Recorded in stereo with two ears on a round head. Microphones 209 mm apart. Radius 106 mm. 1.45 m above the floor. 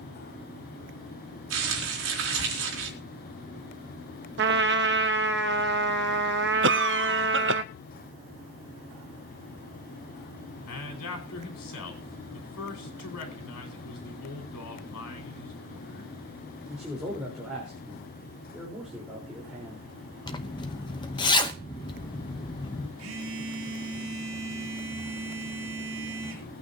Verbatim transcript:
And after himself, the first to recognize it was the old dog lying in his corner. And she was old enough to ask. Cared mostly about Peter Pan.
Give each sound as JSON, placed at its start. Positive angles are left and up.
{"t": 1.5, "sound": "crumpling", "side_deg": -65, "distance_m": 3.5}
{"t": 4.4, "sound": "a trumpet", "side_deg": -50, "distance_m": 1.1}
{"t": 6.6, "sound": "a cough", "side_deg": -50, "distance_m": 0.6}
{"t": 10.7, "sound": "a man speaking", "side_deg": 80, "distance_m": 4.5}
{"t": 16.7, "sound": "a man speaking", "side_deg": -5, "distance_m": 4.5}
{"t": 20.3, "sound": "a zipper", "side_deg": 20, "distance_m": 0.8}
{"t": 23.0, "sound": "a phone buzzing", "side_deg": -65, "distance_m": 3.5}